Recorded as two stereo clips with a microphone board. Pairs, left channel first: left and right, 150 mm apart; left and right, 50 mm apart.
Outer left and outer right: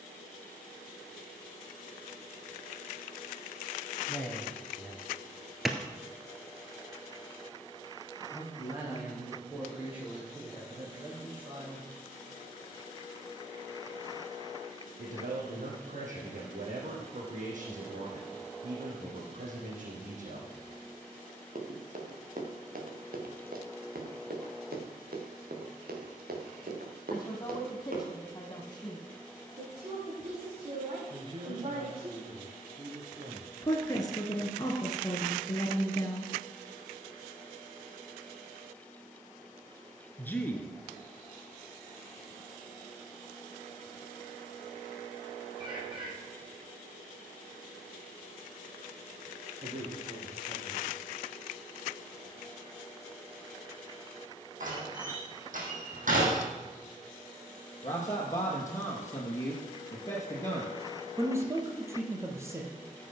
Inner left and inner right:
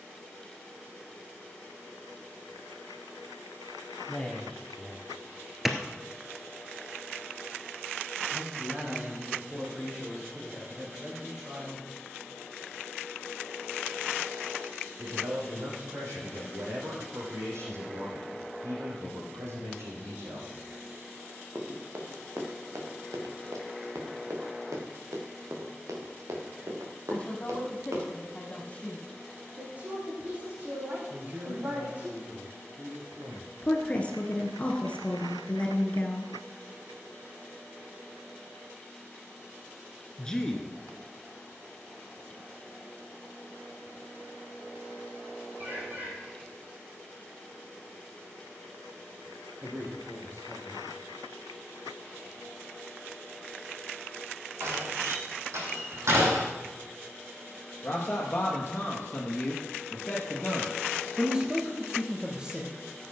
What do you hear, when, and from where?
4.1 s a man speaking: 10° left (ahead or behind), 1.9 m
5.7 s a clap: centre (ahead or behind), 1.3 m
8.3 s a man speaking: 15° right (ahead or behind), 7 m
15.0 s a man speaking: 60° right (ahead or behind), 5 m
21.6 s running footsteps: 60° right (ahead or behind), 3.5 m; by 28.1 s 65° right (ahead or behind), 4.5 m
27.1 s a woman speaking: 25° left (ahead or behind), 3.5 m
29.6 s a woman speaking: 40° right (ahead or behind), 4.5 m
31.1 s a man speaking: 30° right (ahead or behind), 2 m
33.6 s a woman speaking: 25° left (ahead or behind), 1.7 m
40.2 s a man speaking: 15° left (ahead or behind), 1.8 m
45.6 s a bird: 35° right (ahead or behind), 2.5 m
49.6 s a man speaking: 50° right (ahead or behind), 3.5 m
54.6 s a door slam: 60° right (ahead or behind), 4 m
57.8 s a man speaking: 20° left (ahead or behind), 2.5 m
61.2 s a man speaking: 20° right (ahead or behind), 2.5 m